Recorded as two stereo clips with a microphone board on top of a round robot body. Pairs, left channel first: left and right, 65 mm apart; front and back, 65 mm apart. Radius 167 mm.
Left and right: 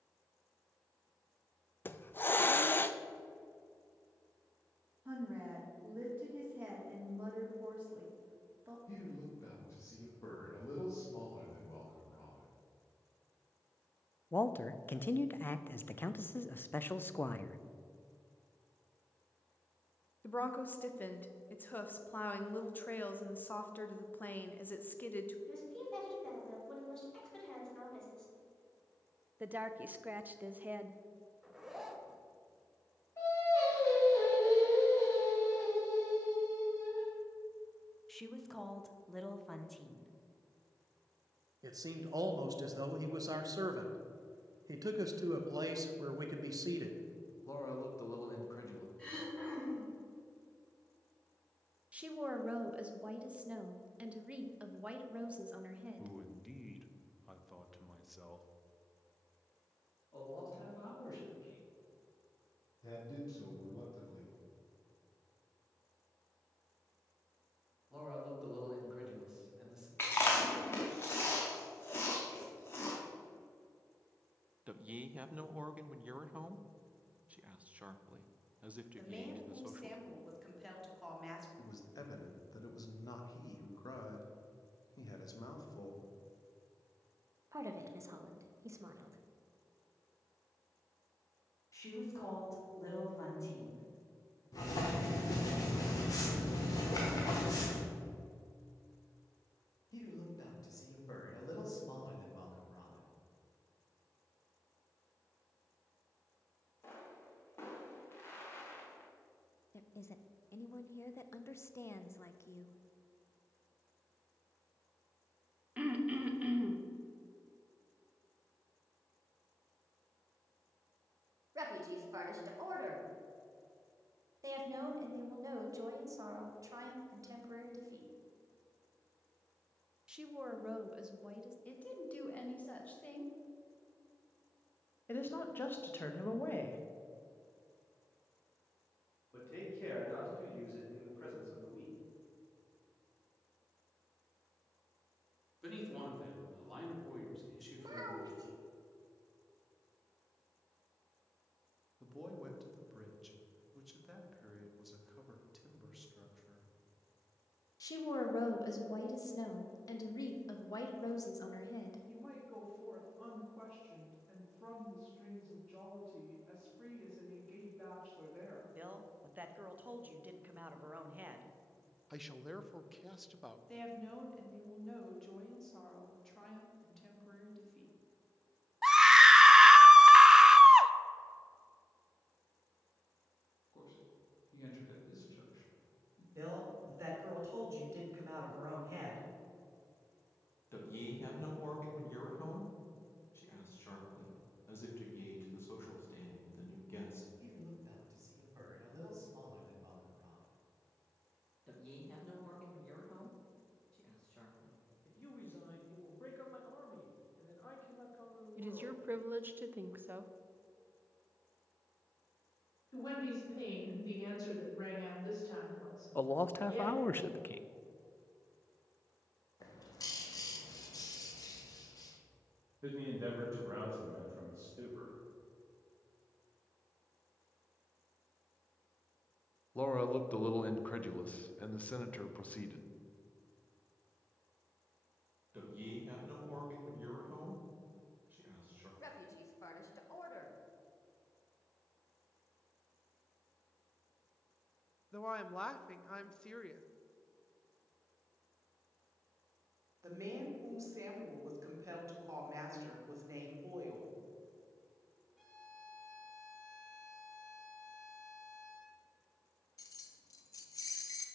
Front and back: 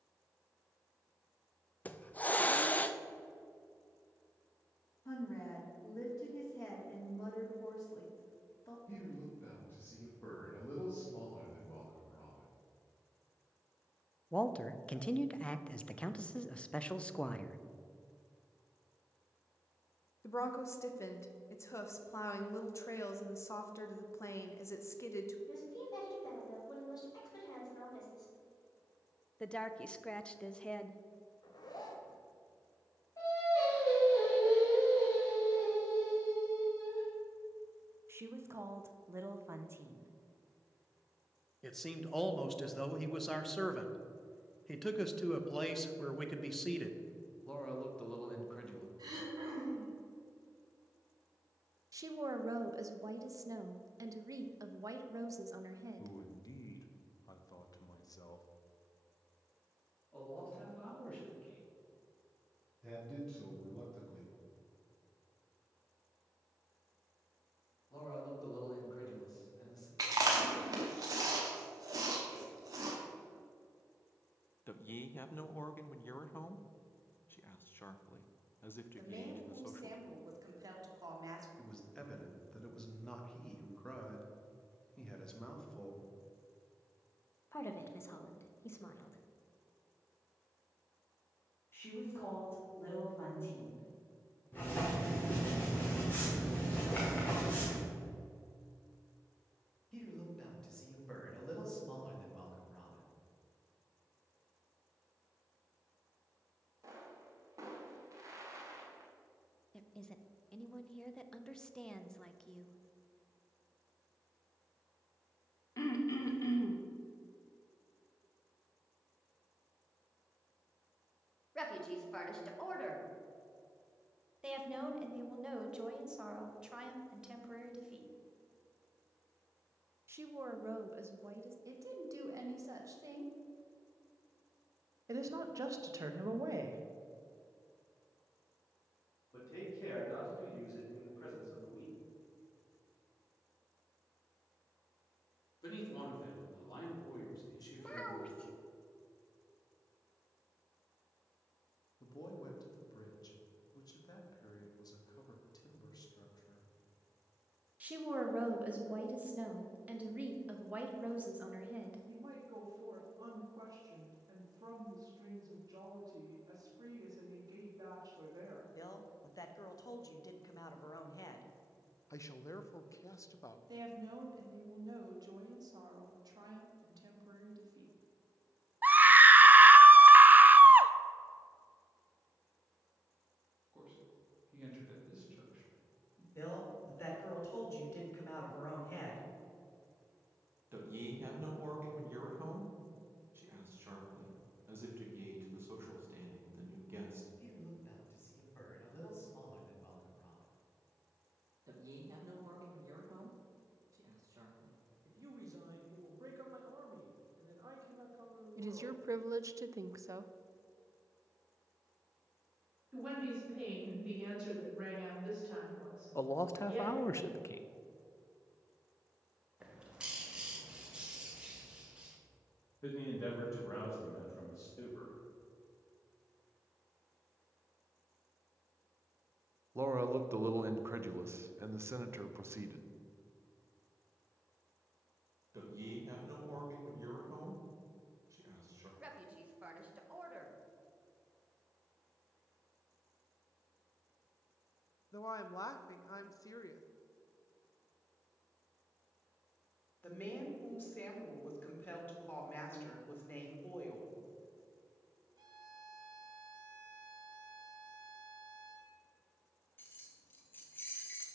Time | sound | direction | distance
1.9 | a hiss | 50° left | 0.6 m
5.0 | a woman speaking | 30° right | 2.5 m
8.9 | a man speaking | 55° left | 1.9 m
14.3 | a man speaking | 60° left | 0.6 m
20.2 | a woman speaking | 30° left | 0.8 m
25.5 | a woman speaking | 15° left | 3.5 m
29.4 | a woman speaking | 60° right | 0.6 m
31.4 | a zipper | 5° right | 0.9 m
33.2 | singing | 45° left | 2 m
38.1 | a woman speaking | straight behind | 0.8 m
41.6 | a man speaking | 85° right | 0.8 m
47.5 | a man speaking | 75° left | 1.4 m
49.0 | throat clearing | 165° left | 2 m
51.9 | a woman speaking | 160° right | 0.9 m
56.0 | a man speaking | straight ahead | 0.9 m
60.1 | a man speaking | 70° left | 2.5 m
62.8 | a man speaking | 85° left | 3.5 m
67.9 | a man speaking | 10° right | 3 m
70.0 | chewing | 150° left | 0.7 m
74.7 | a man speaking | 35° right | 0.7 m
79.0 | a woman speaking | 175° right | 1.7 m
81.6 | a man speaking | 80° left | 1.1 m
87.5 | a woman speaking | 50° right | 0.9 m
91.7 | a woman speaking | 55° left | 2.5 m
94.5 | writing | 70° left | 0.6 m
99.9 | a man speaking | 80° left | 2.5 m
106.8 | a pop | 140° left | 1.3 m
109.7 | a woman speaking | 75° left | 0.7 m
115.8 | throat clearing | 25° right | 1.0 m
121.5 | a woman speaking | 80° right | 1.4 m
124.4 | a woman speaking | 105° right | 1.5 m
130.1 | a woman speaking | 160° right | 0.9 m
131.7 | a woman speaking | 155° left | 1.3 m
135.1 | a woman speaking | 145° left | 0.8 m
139.3 | a man speaking | 35° left | 2.5 m
145.6 | a man speaking | straight ahead | 3 m
147.8 | a child speaking | 75° right | 1.1 m
152.0 | a man speaking | straight ahead | 1.5 m
157.8 | a woman speaking | 115° left | 1.1 m
162.1 | a woman speaking | 175° left | 1.6 m
168.8 | a man speaking | 25° right | 0.9 m
172.1 | a man speaking | 5° right | 0.7 m
173.7 | a woman speaking | 175° left | 1.3 m
178.8 | a scream | 160° right | 0.6 m
183.7 | a man speaking | 105° left | 1.8 m
186.3 | a man speaking | 45° right | 3 m
190.7 | a man speaking | 135° left | 1.7 m
197.4 | a man speaking | 50° right | 3 m
201.7 | a man speaking | 170° left | 1.2 m
205.1 | a man speaking | 150° left | 1.7 m
208.6 | a woman speaking | 145° right | 0.5 m
212.9 | a woman speaking | 105° left | 3 m
216.2 | a man speaking | 35° left | 0.5 m
219.6 | a bird | 105° left | 1.1 m
222.8 | a man speaking | 45° right | 1.3 m
229.8 | a man speaking | 150° left | 0.7 m
235.5 | a man speaking | 150° right | 1.5 m
239.0 | a woman speaking | 115° left | 1.3 m
245.1 | a woman speaking | 15° left | 0.6 m
250.0 | a woman speaking | 55° right | 2 m
255.4 | a violin | 175° left | 3 m
259.8 | keys jangling | 60° left | 0.6 m